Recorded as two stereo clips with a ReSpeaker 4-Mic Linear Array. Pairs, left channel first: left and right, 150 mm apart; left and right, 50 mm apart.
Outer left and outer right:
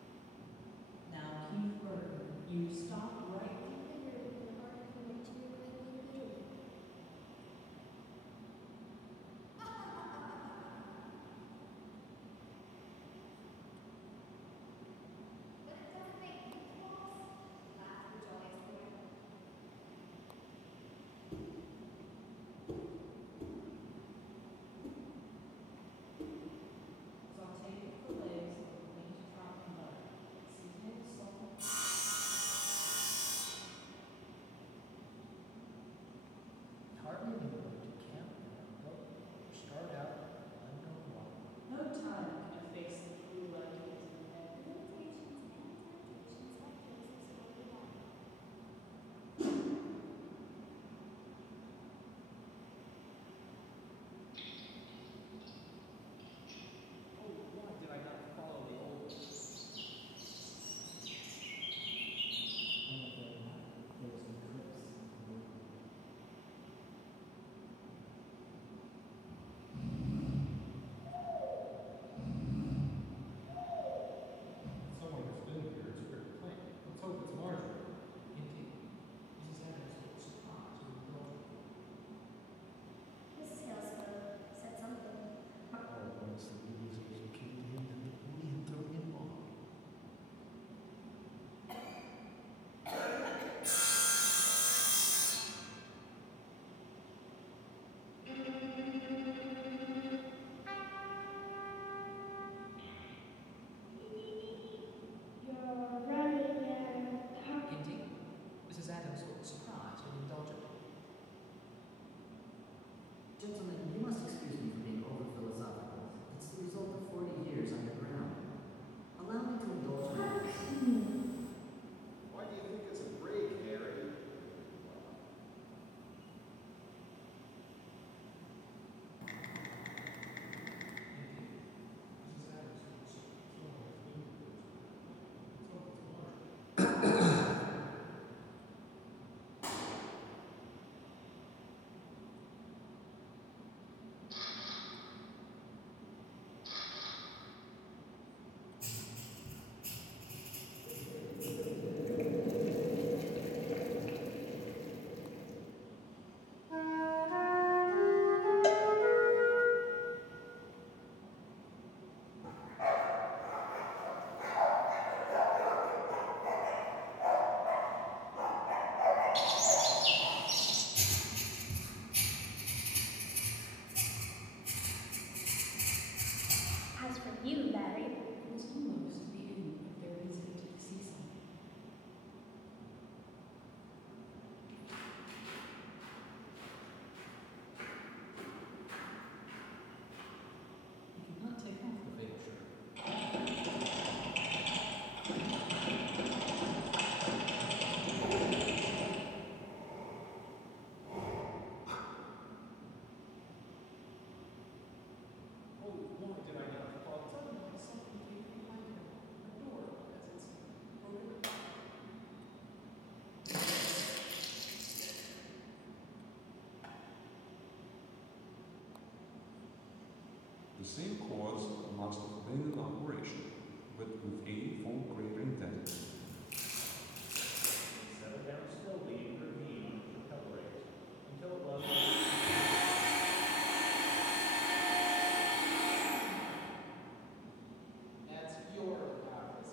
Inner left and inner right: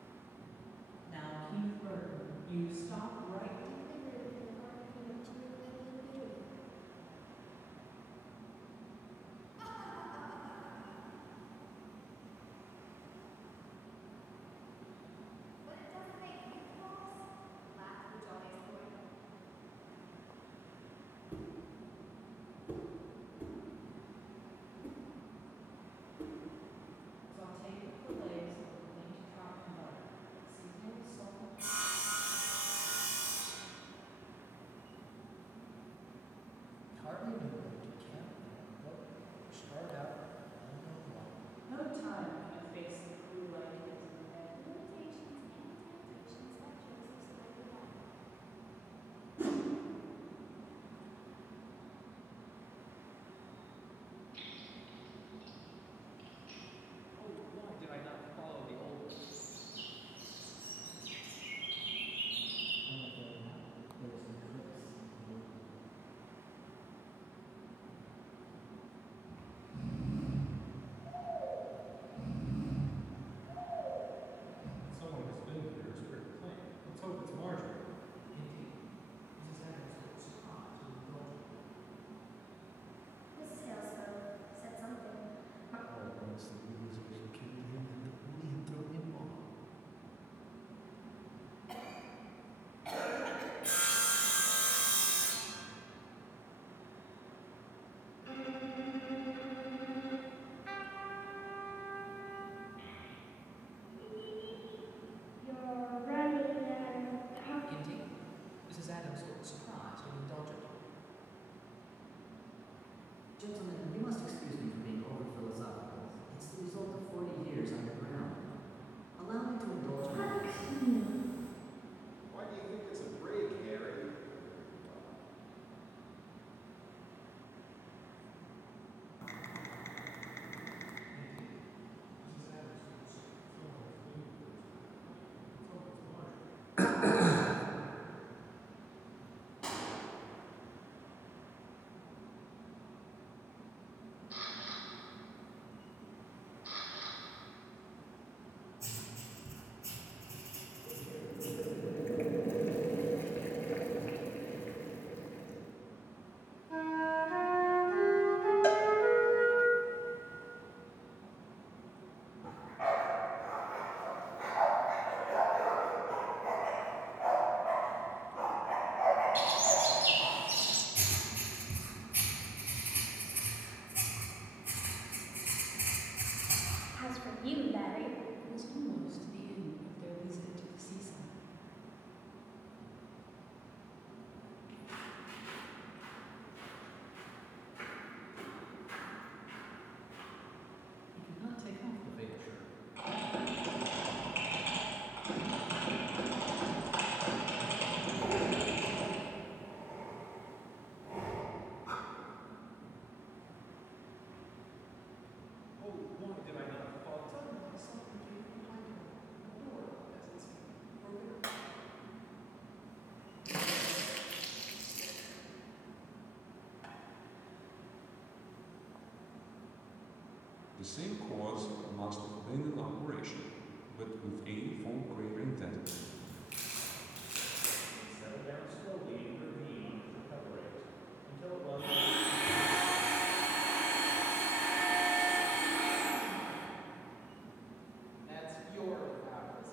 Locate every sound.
1.1 s a woman speaking: 25° left (ahead or behind), 1.9 m; by 3.5 s 35° left (ahead or behind), 3 m
3.6 s a woman speaking: 10° left (ahead or behind), 1.5 m
5.2 s a woman speaking: 5° left (ahead or behind), 1.9 m
9.6 s laughter: centre (ahead or behind), 2 m
15.6 s a woman speaking: 60° right (ahead or behind), 2.5 m
21.3 s a whoosh: 40° right (ahead or behind), 1.6 m
27.3 s a woman speaking: 5° left (ahead or behind), 2 m
31.6 s sawing: 30° right (ahead or behind), 1.3 m
36.9 s a man speaking: 10° right (ahead or behind), 1.2 m
41.7 s a woman speaking: 35° right (ahead or behind), 2 m
44.5 s a woman speaking: 15° right (ahead or behind), 1.7 m
49.4 s a whoosh: 40° right (ahead or behind), 2 m
54.3 s keys jangling: 25° left (ahead or behind), 2 m
57.2 s a man speaking: 25° left (ahead or behind), 1.0 m
59.1 s a bird: 45° right (ahead or behind), 1.5 m
62.9 s a man speaking: 30° right (ahead or behind), 1.3 m
69.2 s snoring: 5° left (ahead or behind), 2.5 m
74.8 s a man speaking: 10° right (ahead or behind), 2.0 m
78.3 s a woman speaking: 50° right (ahead or behind), 2 m
83.4 s a woman speaking: 20° right (ahead or behind), 2.5 m
85.9 s a man speaking: centre (ahead or behind), 1.0 m
91.7 s a cough: 10° left (ahead or behind), 2 m
93.6 s sawing: 25° left (ahead or behind), 0.8 m
98.2 s a violin: 75° left (ahead or behind), 0.9 m
100.3 s a trumpet: 10° left (ahead or behind), 0.9 m
102.8 s a child speaking: 45° left (ahead or behind), 1.5 m
107.7 s a woman speaking: 5° right (ahead or behind), 1.4 m
113.4 s a man speaking: 5° right (ahead or behind), 1.9 m
120.0 s a child speaking: 30° left (ahead or behind), 2 m
122.3 s a man speaking: centre (ahead or behind), 2 m
129.2 s typing on a keyboard: 65° left (ahead or behind), 0.5 m
131.1 s a woman speaking: 50° left (ahead or behind), 2 m
133.4 s a man speaking: 50° right (ahead or behind), 2 m
136.8 s throat clearing: 50° left (ahead or behind), 0.7 m
139.6 s a gunshot: 15° left (ahead or behind), 0.9 m
144.3 s a camera shutter: 30° right (ahead or behind), 2.5 m
148.8 s writing: 85° right, 2.5 m
150.9 s boiling: 45° left (ahead or behind), 0.7 m
156.7 s a flute: 25° right (ahead or behind), 0.9 m
158.6 s a cowbell: 40° left (ahead or behind), 0.5 m
162.4 s a dog barking: 20° left (ahead or behind), 3 m
169.3 s a bird: 45° right (ahead or behind), 0.7 m
170.9 s writing: 45° right (ahead or behind), 1.4 m
177.0 s a woman speaking: centre (ahead or behind), 0.9 m
178.4 s a woman speaking: 10° left (ahead or behind), 1.8 m
184.7 s footsteps: 35° left (ahead or behind), 3 m
191.2 s a man speaking: 35° right (ahead or behind), 1.2 m
193.0 s typing on a keyboard: 55° right (ahead or behind), 1.5 m
198.2 s breathing: 40° right (ahead or behind), 2.0 m
201.9 s breathing: 50° left (ahead or behind), 1.0 m
205.8 s a man speaking: 35° left (ahead or behind), 1.4 m
207.3 s a woman speaking: 15° right (ahead or behind), 1.8 m
211.4 s breaking glass: 65° right (ahead or behind), 0.7 m
213.4 s a crack: 25° left (ahead or behind), 0.9 m
216.8 s tapping: 10° left (ahead or behind), 1.4 m
220.7 s a man speaking: 15° right (ahead or behind), 0.9 m
225.9 s a crack: 20° right (ahead or behind), 3 m
227.9 s a man speaking: 5° right (ahead or behind), 1.3 m
231.8 s a blender: 45° left (ahead or behind), 2.0 m
238.3 s a woman speaking: 40° left (ahead or behind), 1.9 m